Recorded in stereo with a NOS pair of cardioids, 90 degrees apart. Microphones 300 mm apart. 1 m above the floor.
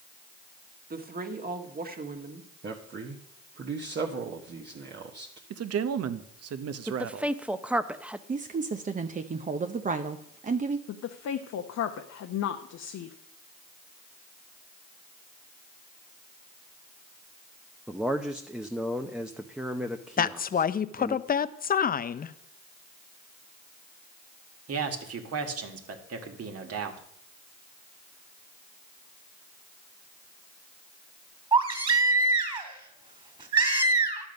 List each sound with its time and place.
0.9 s a woman speaking: 30° right, 1.6 m
2.6 s a man speaking: 40° right, 1.2 m
5.5 s a man speaking: 55° right, 0.9 m
6.9 s a woman speaking: 5° right, 0.7 m
8.3 s a woman speaking: 25° right, 0.6 m
10.9 s a woman speaking: 60° left, 0.8 m
17.9 s a man speaking: 5° right, 0.6 m
20.2 s a woman speaking: 30° left, 0.5 m
24.7 s a man speaking: 55° right, 1.8 m
31.5 s a baby crying: 15° right, 2.5 m